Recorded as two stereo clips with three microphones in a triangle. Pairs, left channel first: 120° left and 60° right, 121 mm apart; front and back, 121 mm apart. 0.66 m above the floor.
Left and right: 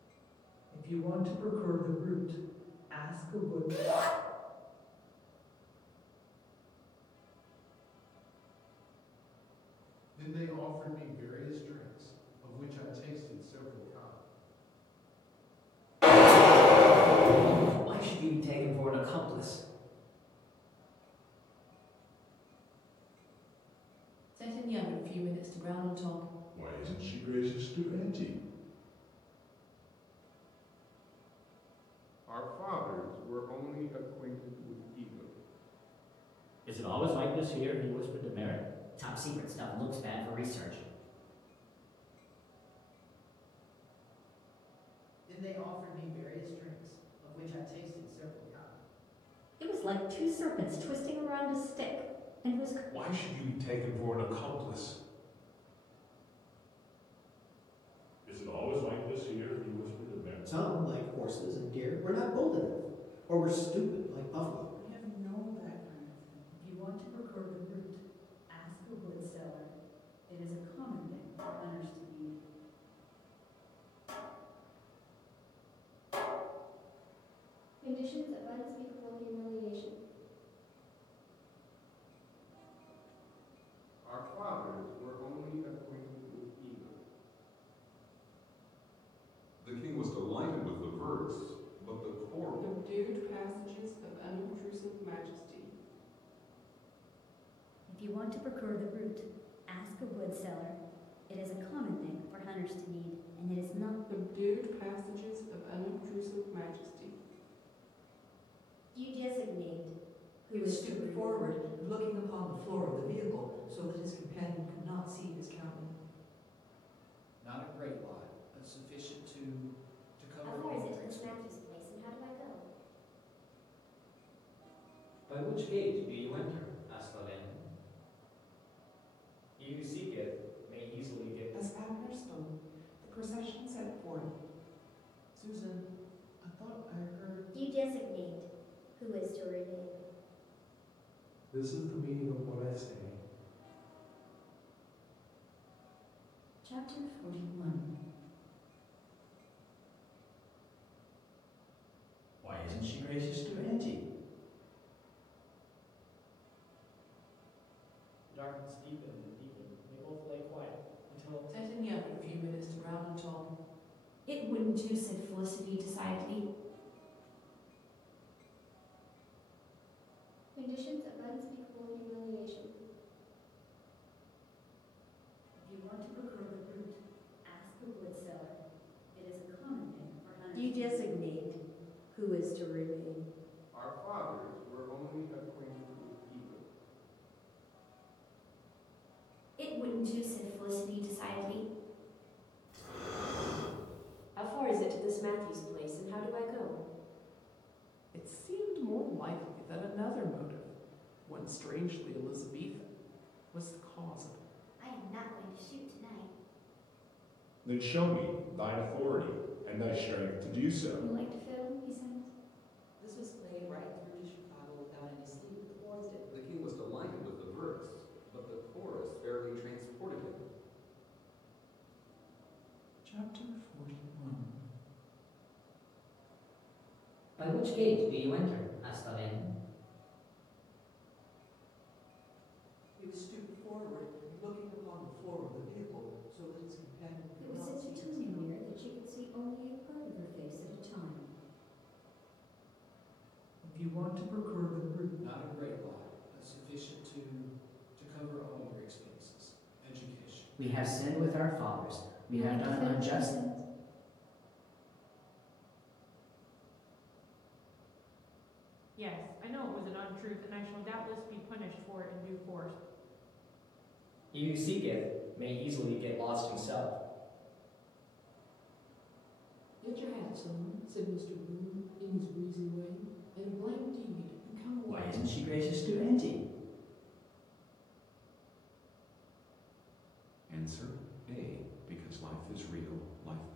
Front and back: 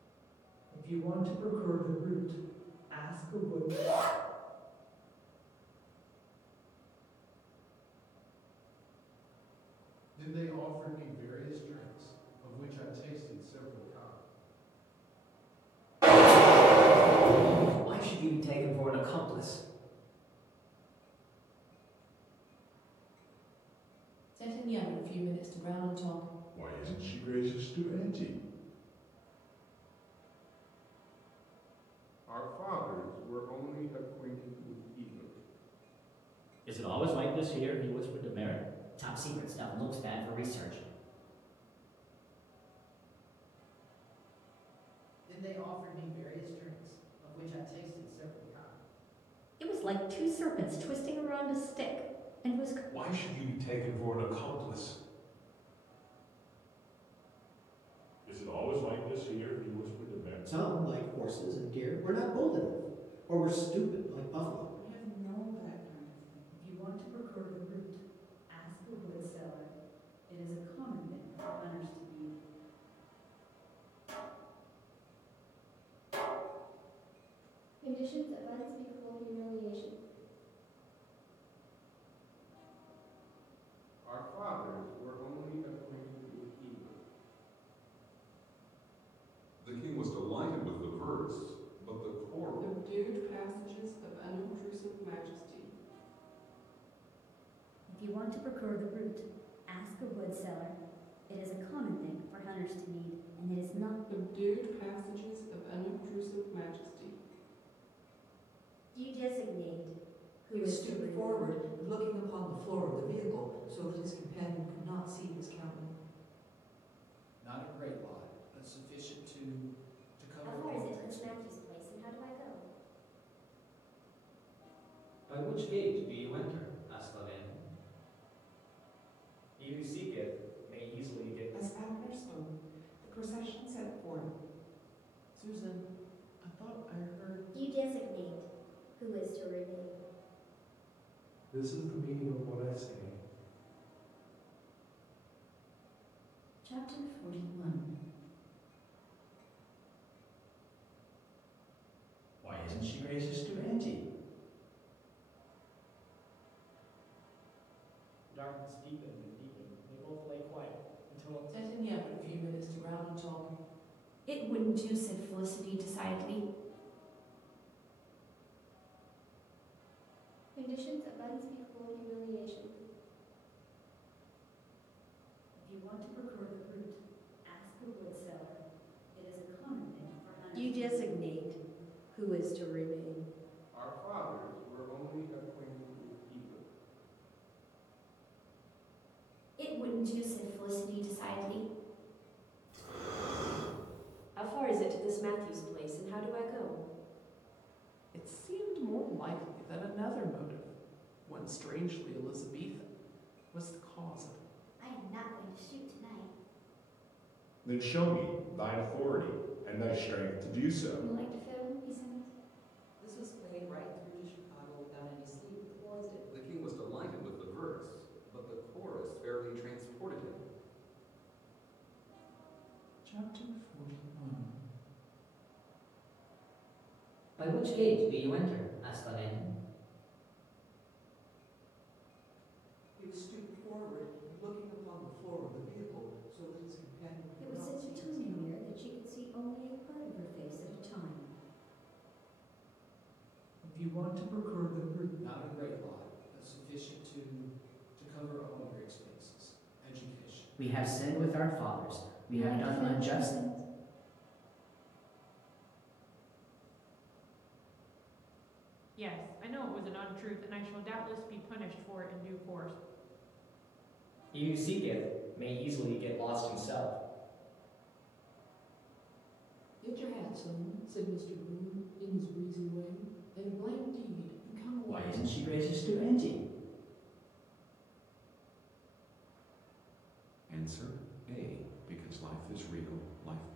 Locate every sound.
0.7 s a woman speaking: 150° right, 1.7 m
3.7 s a shout: 160° right, 1.6 m
10.2 s a man speaking: 150° right, 1.9 m
16.0 s a drill: 150° right, 1.4 m
17.8 s a man speaking: 10° right, 1.2 m
24.4 s a woman speaking: 10° left, 1.0 m
26.6 s a man speaking: 35° right, 0.8 m
32.3 s a man speaking: 45° left, 0.5 m
36.7 s a man speaking: 105° right, 0.7 m
39.0 s a man speaking: 165° right, 1.8 m
45.3 s a man speaking: 155° right, 1.4 m
49.6 s a woman speaking: 90° right, 0.5 m
52.9 s a man speaking: 30° left, 1.3 m
58.3 s a man speaking: 170° right, 1.3 m
60.5 s a man speaking: straight behind, 1.8 m
64.8 s a woman speaking: 10° left, 1.2 m
66.5 s a woman speaking: 150° left, 1.3 m
71.4 s a cupboard door: 170° left, 1.5 m
77.8 s a woman speaking: 175° right, 1.6 m
84.0 s a man speaking: 155° left, 1.8 m
89.6 s a man speaking: 140° right, 1.3 m
92.6 s a woman speaking: 145° left, 1.3 m
97.9 s a woman speaking: 160° right, 0.5 m
104.1 s a woman speaking: straight ahead, 0.9 m
109.0 s a woman speaking: 50° right, 1.0 m
110.5 s a woman speaking: 135° right, 1.1 m
117.4 s a man speaking: 135° right, 0.8 m
120.4 s a woman speaking: 120° left, 1.0 m
125.3 s a man speaking: 155° right, 1.3 m
129.6 s a man speaking: 135° left, 1.1 m
131.5 s a woman speaking: 35° left, 1.2 m
135.4 s a woman speaking: 105° right, 0.7 m
137.5 s a woman speaking: 155° right, 1.0 m
141.5 s a man speaking: 145° left, 1.0 m
146.6 s a woman speaking: 70° right, 1.3 m
152.4 s a man speaking: 65° left, 1.3 m
158.3 s a man speaking: 135° left, 0.9 m
161.5 s a woman speaking: 160° right, 1.6 m
164.3 s a woman speaking: 95° right, 0.6 m
170.6 s a woman speaking: 115° right, 0.8 m
175.6 s a woman speaking: 160° right, 1.8 m
180.6 s a woman speaking: 90° left, 0.6 m
183.7 s a man speaking: 175° left, 0.9 m
189.6 s a woman speaking: 45° left, 1.0 m
192.7 s breathing: 155° right, 1.2 m
194.4 s a woman speaking: 100° left, 0.8 m
198.1 s a woman speaking: 70° left, 0.5 m
204.8 s a woman speaking: straight behind, 1.0 m
207.7 s a man speaking: 45° right, 0.6 m
211.0 s a woman speaking: 30° left, 1.2 m
213.0 s a woman speaking: 65° left, 0.7 m
216.3 s a man speaking: 90° left, 0.7 m
223.1 s a woman speaking: 145° right, 0.7 m
227.4 s a man speaking: 135° right, 0.9 m
233.0 s a woman speaking: 155° left, 1.9 m
237.4 s a woman speaking: 75° right, 0.7 m
243.6 s a woman speaking: 125° right, 0.6 m
245.2 s a man speaking: 45° right, 1.5 m
250.6 s a man speaking: 65° right, 0.6 m
252.3 s a woman speaking: 25° left, 0.6 m
259.0 s a woman speaking: 100° right, 0.6 m
264.3 s a man speaking: 20° right, 0.9 m
269.8 s a woman speaking: 40° right, 0.9 m
274.9 s a man speaking: straight ahead, 1.3 m
280.5 s a man speaking: 120° right, 0.6 m